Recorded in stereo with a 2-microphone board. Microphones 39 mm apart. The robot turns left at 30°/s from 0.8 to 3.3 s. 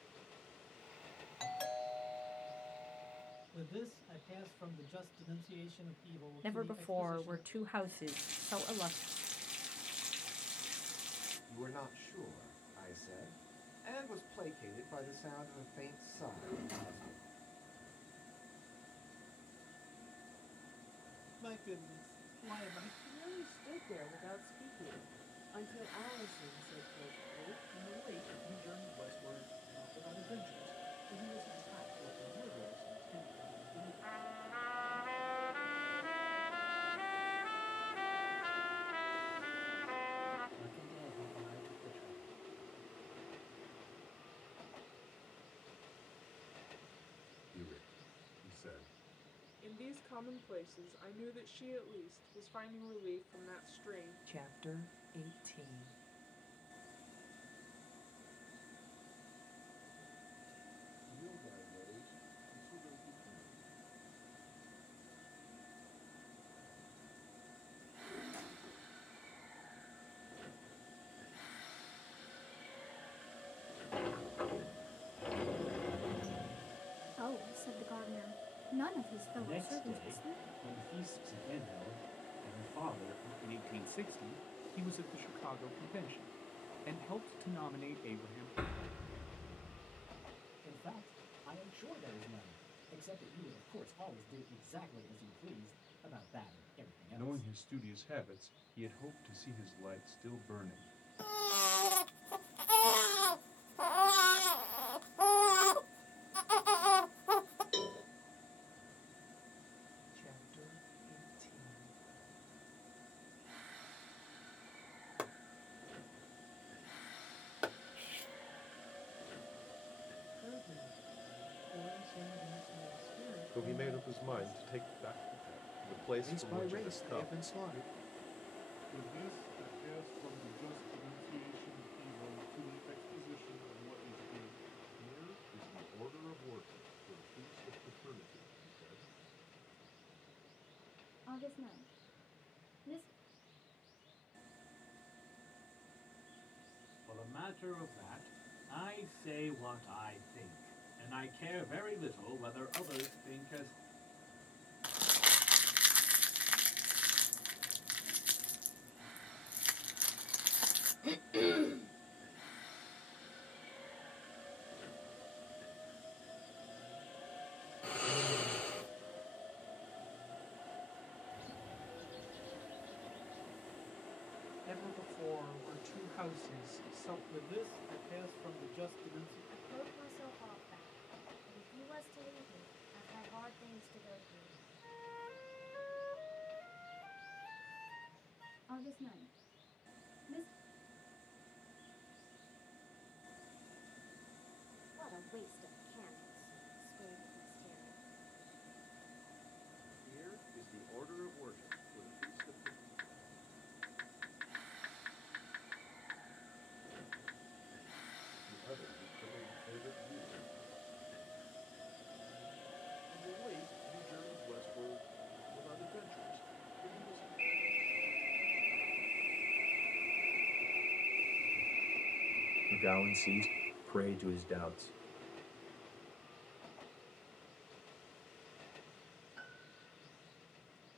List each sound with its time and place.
1.4 s a doorbell: 20° left, 2.5 m; by 3.4 s 35° right, 2.5 m
3.5 s a man speaking: 10° right (ahead or behind), 1.8 m
6.4 s a woman speaking: 55° right (ahead or behind), 0.5 m
8.1 s a running tap: 20° right (ahead or behind), 0.7 m
11.5 s a man speaking: 55° left (ahead or behind), 1.2 m
16.1 s a drawer: 45° right (ahead or behind), 1.9 m
21.4 s a man speaking: 5° right (ahead or behind), 1.7 m
23.0 s a woman speaking: 45° left (ahead or behind), 1.4 m
27.7 s a man speaking: 80° right, 1.2 m
34.0 s a trumpet: 20° right (ahead or behind), 1.3 m
40.6 s a man speaking: 30° left (ahead or behind), 1.2 m
47.5 s a man speaking: 30° left (ahead or behind), 1.3 m
49.6 s a woman speaking: 10° left (ahead or behind), 1.4 m
54.3 s a woman speaking: 45° right (ahead or behind), 0.6 m
61.1 s a man speaking: 65° right (ahead or behind), 1.4 m
67.8 s a drawer: 65° right (ahead or behind), 0.9 m
73.9 s a sliding door: 30° left (ahead or behind), 0.9 m
77.2 s a woman speaking: 65° right (ahead or behind), 1.0 m
79.4 s a man speaking: 35° right (ahead or behind), 1.5 m
83.4 s a man speaking: 45° left (ahead or behind), 0.5 m
88.6 s an explosion: 30° right (ahead or behind), 1.9 m
90.6 s a man speaking: 30° right (ahead or behind), 1.4 m
97.2 s a man speaking: 35° right (ahead or behind), 0.9 m
101.2 s a baby crying: 50° left (ahead or behind), 0.5 m
107.7 s a cowbell: 5° left (ahead or behind), 1.6 m
110.2 s a woman speaking: 30° left (ahead or behind), 1.9 m
115.2 s chopping: 35° right (ahead or behind), 1.0 m
117.9 s cutlery clinking: 50° right (ahead or behind), 1.1 m
120.4 s a woman speaking: 30° right (ahead or behind), 2 m
123.5 s a man speaking: 20° left (ahead or behind), 0.8 m
126.2 s a man speaking: centre (ahead or behind), 0.8 m
128.9 s a man speaking: 70° left (ahead or behind), 1.1 m
135.0 s a man speaking: 20° right (ahead or behind), 0.9 m
141.3 s a woman speaking: 40° left (ahead or behind), 0.8 m
147.1 s a man speaking: 50° left (ahead or behind), 1.3 m
152.7 s chewing: 10° right (ahead or behind), 0.7 m
154.8 s crumpling: 35° right (ahead or behind), 0.5 m
161.0 s throat clearing: 40° right (ahead or behind), 1.3 m
167.8 s snoring: 40° left (ahead or behind), 1.1 m
171.3 s a bird: 55° right (ahead or behind), 0.9 m
174.7 s a woman speaking: centre (ahead or behind), 1.8 m
177.3 s a man speaking: 50° right (ahead or behind), 1.3 m
179.5 s a woman speaking: 5° right (ahead or behind), 1.4 m
184.8 s a flute: 5° left (ahead or behind), 0.9 m
188.7 s a woman speaking: 50° right (ahead or behind), 1.7 m
195.0 s a woman speaking: 65° left (ahead or behind), 1.0 m
200.1 s a man speaking: 40° left (ahead or behind), 0.8 m
201.7 s typing on a keyboard: 35° right (ahead or behind), 1.8 m
208.3 s a man speaking: 55° right (ahead or behind), 1.5 m
213.1 s a man speaking: 45° left (ahead or behind), 1.0 m
217.4 s an alarm: 25° right (ahead or behind), 1.7 m
222.7 s a man speaking: 75° left (ahead or behind), 0.9 m
229.4 s a piano: 30° right (ahead or behind), 2 m